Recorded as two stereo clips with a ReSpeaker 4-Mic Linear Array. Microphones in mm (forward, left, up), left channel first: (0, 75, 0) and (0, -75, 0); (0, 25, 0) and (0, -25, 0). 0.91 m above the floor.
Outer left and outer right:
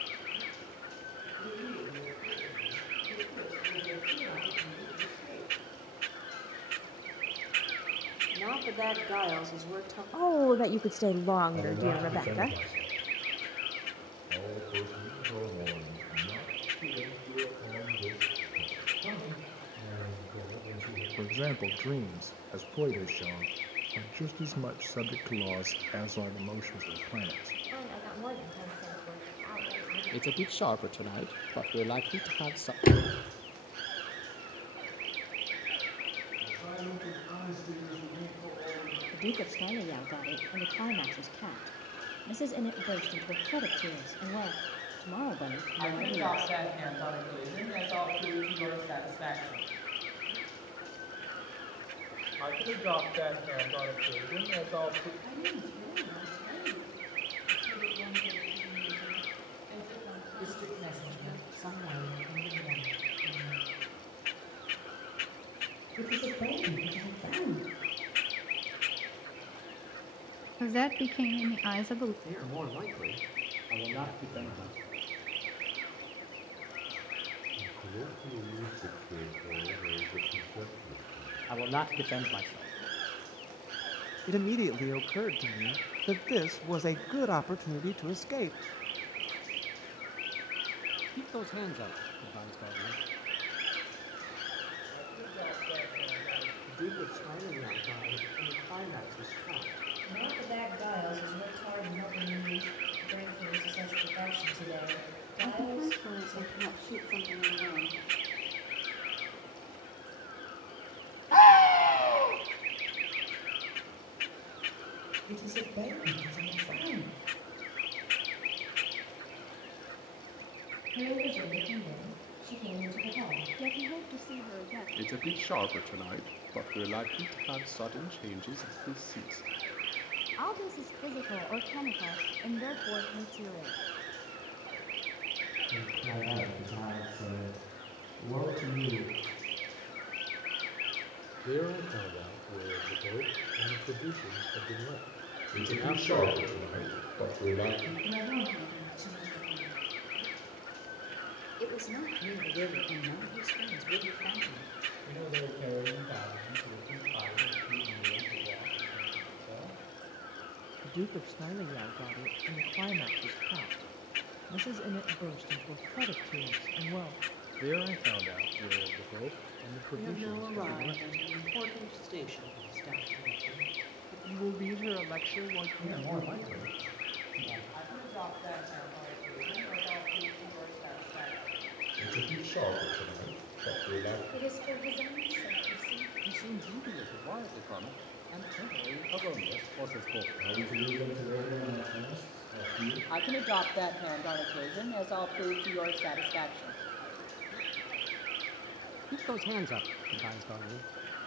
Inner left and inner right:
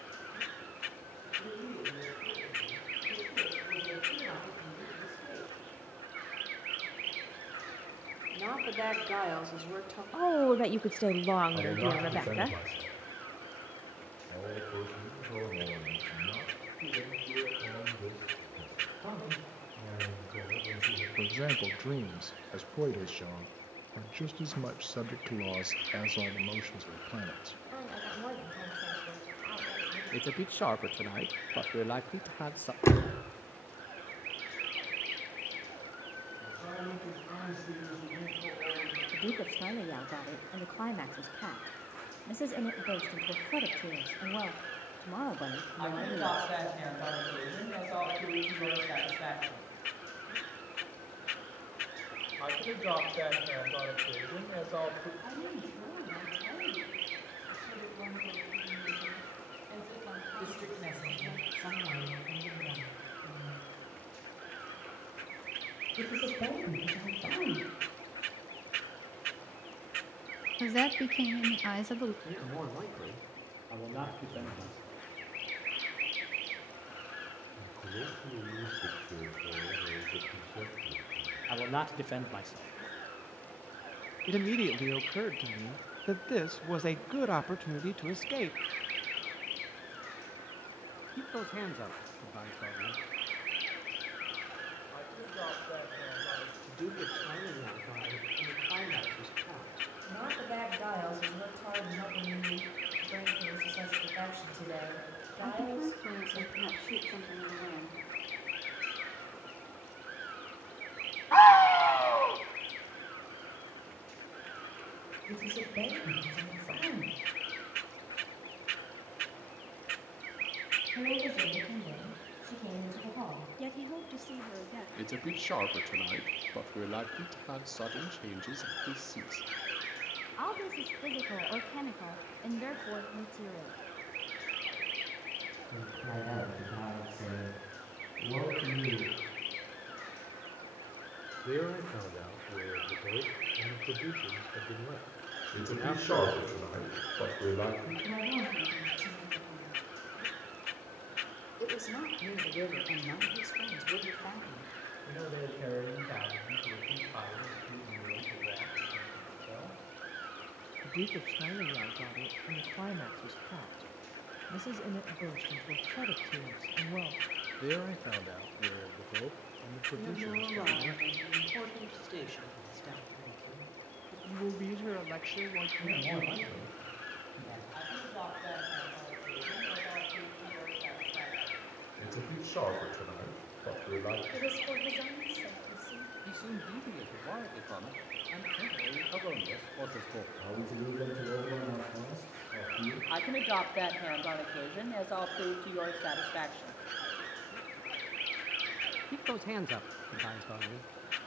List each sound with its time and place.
1.4 s a man speaking: 60° left (ahead or behind), 9.5 m
8.3 s a woman speaking: 25° right (ahead or behind), 2.5 m
10.1 s a woman speaking: 20° left (ahead or behind), 0.6 m
11.5 s a man speaking: 75° right (ahead or behind), 3.5 m
14.3 s a man speaking: 25° right (ahead or behind), 4.5 m
19.0 s a man speaking: 80° right, 4 m
21.2 s a man speaking: 15° right (ahead or behind), 0.9 m
27.7 s a woman speaking: 10° right (ahead or behind), 5 m
30.1 s a man speaking: 35° left (ahead or behind), 0.6 m
32.8 s a door slam: 60° left (ahead or behind), 1.3 m
36.4 s a man speaking: 25° left (ahead or behind), 9.5 m
39.1 s a woman speaking: 45° left (ahead or behind), 1.4 m
45.8 s a woman speaking: 5° left (ahead or behind), 8 m
52.4 s a woman speaking: 10° right (ahead or behind), 3.5 m
55.2 s a woman speaking: 65° right (ahead or behind), 6.5 m
60.4 s a woman speaking: 25° right (ahead or behind), 6 m
66.0 s a man speaking: 70° left (ahead or behind), 4 m
70.6 s a woman speaking: 5° left (ahead or behind), 0.8 m
72.2 s a man speaking: centre (ahead or behind), 2.5 m
73.7 s a man speaking: 10° right (ahead or behind), 1.8 m
77.6 s a man speaking: 15° right (ahead or behind), 2.5 m
81.5 s a man speaking: 10° left (ahead or behind), 1.3 m
84.3 s a man speaking: 20° left (ahead or behind), 0.5 m
91.2 s a man speaking: 35° left (ahead or behind), 0.8 m
94.9 s a woman speaking: 80° left, 3 m
96.7 s a woman speaking: 20° right (ahead or behind), 3 m
100.1 s a woman speaking: 55° right (ahead or behind), 6 m
105.4 s a woman speaking: 15° left (ahead or behind), 2.5 m
111.3 s a scream: 55° left (ahead or behind), 1.0 m
115.3 s a man speaking: 45° right (ahead or behind), 4 m
121.0 s a woman speaking: 60° right (ahead or behind), 6.5 m
123.6 s a woman speaking: 5° left (ahead or behind), 1.8 m
125.0 s a man speaking: 10° left (ahead or behind), 1.3 m
130.4 s a woman speaking: 20° left (ahead or behind), 1.1 m
135.7 s a man speaking: 25° left (ahead or behind), 6.5 m
141.4 s a man speaking: 35° left (ahead or behind), 2 m
145.5 s a man speaking: 60° left (ahead or behind), 4.5 m
148.0 s a woman speaking: 50° right (ahead or behind), 7.5 m
151.6 s a woman speaking: 80° left, 2 m
155.1 s a man speaking: 50° right (ahead or behind), 4.5 m
160.8 s a woman speaking: centre (ahead or behind), 0.8 m
167.6 s a man speaking: 10° right (ahead or behind), 0.9 m
169.9 s a woman speaking: 5° right (ahead or behind), 2.5 m
174.3 s a woman speaking: 5° left (ahead or behind), 1.1 m
175.8 s a man speaking: 15° right (ahead or behind), 6 m
177.7 s a woman speaking: 15° left (ahead or behind), 6 m
182.0 s a man speaking: 75° left (ahead or behind), 4 m
184.3 s a woman speaking: 60° left (ahead or behind), 3.5 m
186.2 s a man speaking: 25° right (ahead or behind), 1.7 m
190.4 s a man speaking: 75° right (ahead or behind), 4 m
193.1 s a woman speaking: 30° left (ahead or behind), 1.7 m
199.1 s a man speaking: 25° right (ahead or behind), 0.5 m